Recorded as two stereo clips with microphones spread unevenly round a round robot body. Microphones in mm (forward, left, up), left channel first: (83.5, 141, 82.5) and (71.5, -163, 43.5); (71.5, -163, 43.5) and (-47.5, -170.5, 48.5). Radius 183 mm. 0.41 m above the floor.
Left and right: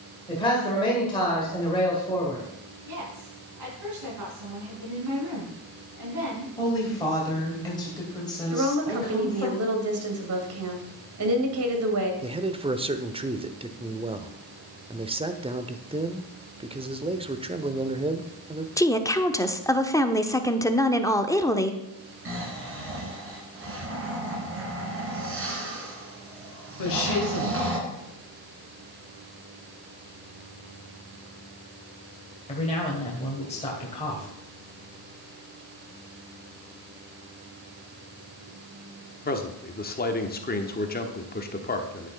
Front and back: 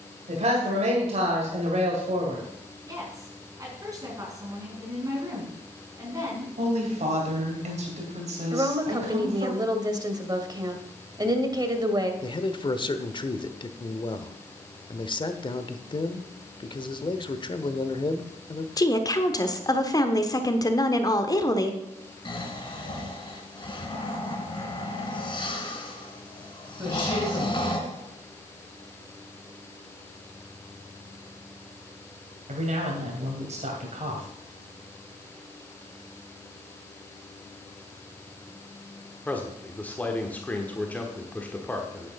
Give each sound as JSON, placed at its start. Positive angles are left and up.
{"t": 0.3, "sound": "a man speaking", "azimuth_deg": 165, "distance_m": 2.0}
{"t": 2.9, "sound": "a woman speaking", "azimuth_deg": -115, "distance_m": 4.5}
{"t": 6.6, "sound": "a woman speaking", "azimuth_deg": 170, "distance_m": 2.5}
{"t": 8.5, "sound": "a woman speaking", "azimuth_deg": -125, "distance_m": 2.0}
{"t": 12.2, "sound": "a man speaking", "azimuth_deg": -30, "distance_m": 1.1}
{"t": 18.8, "sound": "a woman speaking", "azimuth_deg": 5, "distance_m": 1.1}
{"t": 22.2, "sound": "snoring", "azimuth_deg": -45, "distance_m": 3.0}
{"t": 26.8, "sound": "a woman speaking", "azimuth_deg": 110, "distance_m": 1.8}
{"t": 32.5, "sound": "a man speaking", "azimuth_deg": 160, "distance_m": 2.5}
{"t": 39.2, "sound": "a man speaking", "azimuth_deg": 55, "distance_m": 1.3}